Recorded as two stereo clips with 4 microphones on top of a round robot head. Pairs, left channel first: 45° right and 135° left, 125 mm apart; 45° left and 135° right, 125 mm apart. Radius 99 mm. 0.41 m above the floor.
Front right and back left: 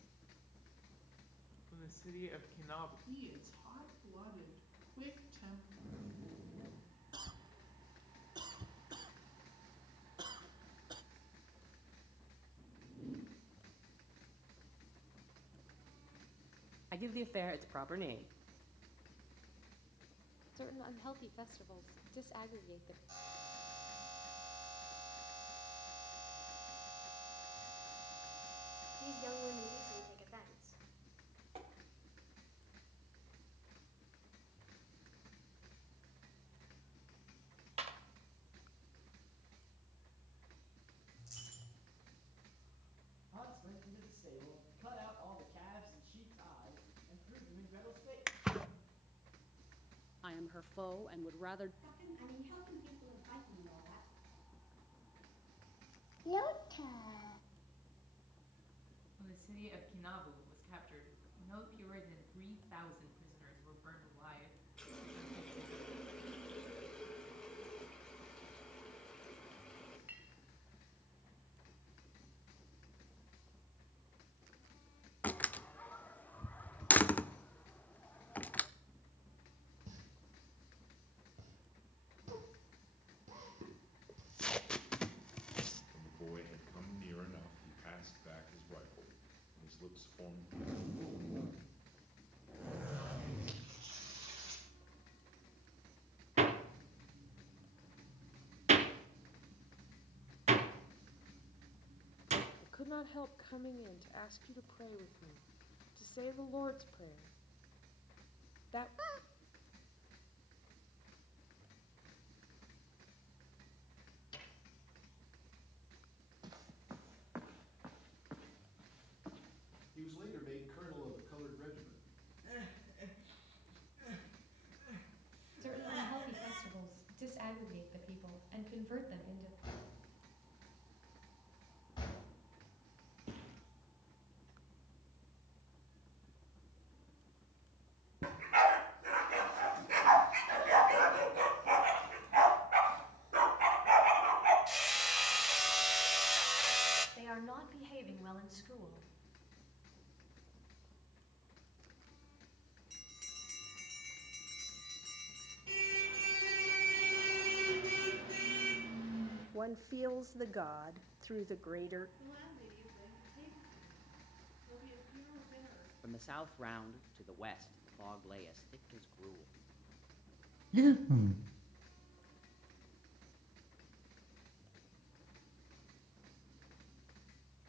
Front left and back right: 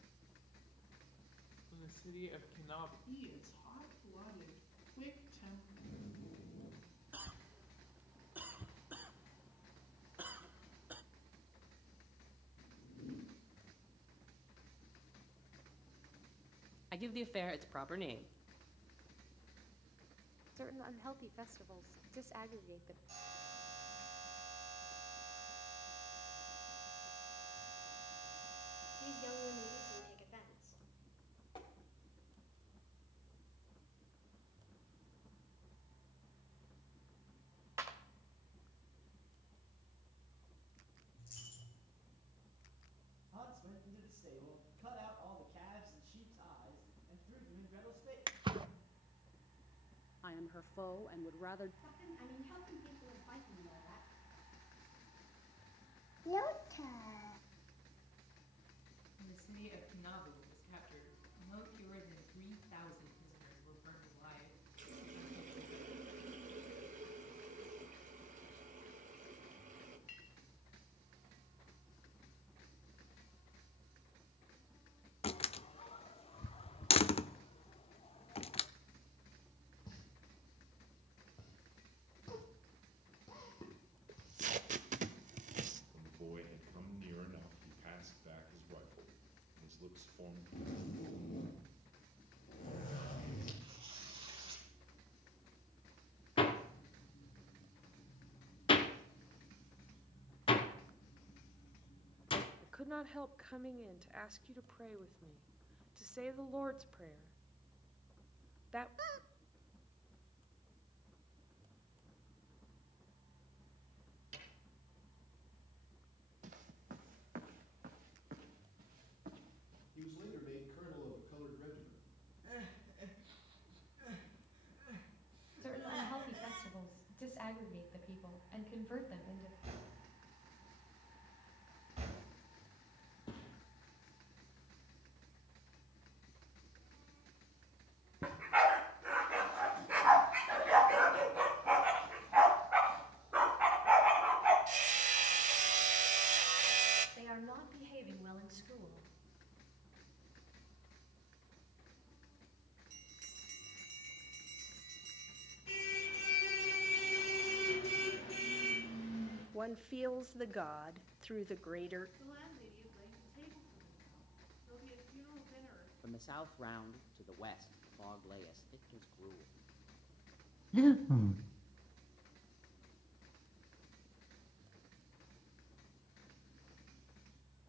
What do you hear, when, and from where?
1.7 s a woman speaking: 20° left, 1.8 m
3.1 s a woman speaking: 85° left, 6 m
5.8 s a zipper: 65° left, 8 m
7.1 s a cough: 160° left, 0.9 m
12.6 s a whoosh: 40° left, 4.5 m
16.9 s a man speaking: 140° left, 0.9 m
20.6 s a woman speaking: 75° right, 1.1 m
23.1 s a buzzer: 170° right, 5.5 m
29.0 s a woman speaking: 65° left, 2.5 m
31.6 s tapping: 95° left, 3.5 m
37.8 s a clap: 160° left, 2.0 m
41.2 s a dropped coin: 45° left, 9 m
43.3 s a man speaking: straight behind, 4.5 m
48.3 s a splash: 145° right, 1.0 m
50.2 s a woman speaking: 45° left, 0.8 m
51.8 s a woman speaking: 125° left, 8.5 m
56.2 s a child speaking: 5° right, 0.9 m
59.2 s a woman speaking: 55° left, 4.5 m
64.8 s a running tap: 130° right, 2.0 m
70.1 s a clink: 60° left, 2 m
75.2 s a door slam: 30° left, 0.7 m
79.9 s a pop: 105° left, 5 m
84.1 s tape being pulled: 130° right, 0.9 m
85.9 s a man speaking: 125° right, 3 m
90.5 s a zipper: 55° left, 7 m
93.6 s tearing paper: straight behind, 6 m
96.4 s hammering: 100° left, 1.5 m
102.6 s a woman speaking: 55° right, 1.1 m
109.0 s a squeak: 145° right, 0.5 m
114.3 s a snare drum: 105° right, 4 m
116.4 s footsteps: 165° right, 1.2 m; by 119.8 s 145° right, 6 m
120.0 s a man speaking: 40° left, 4.5 m
122.4 s crying: 175° left, 4.5 m
125.6 s a woman speaking: 125° left, 3.5 m
129.6 s knocking: 100° right, 3 m
133.3 s a thud: 105° left, 3.5 m
138.2 s a dog barking: 150° left, 3 m
144.7 s hammering: 140° right, 1.4 m
147.2 s a woman speaking: 140° right, 3.5 m
152.9 s a bell: 140° right, 4.5 m
155.7 s a car horn: 85° left, 9 m
159.5 s a woman speaking: 150° left, 0.8 m
162.2 s a woman speaking: 130° left, 7 m
166.0 s a man speaking: 35° left, 1.0 m
170.7 s breathing: 130° left, 0.9 m